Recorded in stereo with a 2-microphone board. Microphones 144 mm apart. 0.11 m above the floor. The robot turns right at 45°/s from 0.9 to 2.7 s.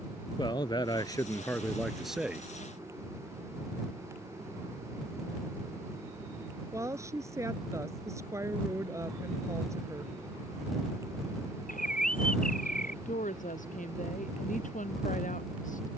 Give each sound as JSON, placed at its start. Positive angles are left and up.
{"t": 0.4, "sound": "a man speaking", "azimuth_deg": 130}
{"t": 6.7, "sound": "a woman speaking", "side_deg": -20}
{"t": 11.7, "sound": "a bird", "side_deg": 70}
{"t": 13.1, "sound": "a woman speaking", "side_deg": 65}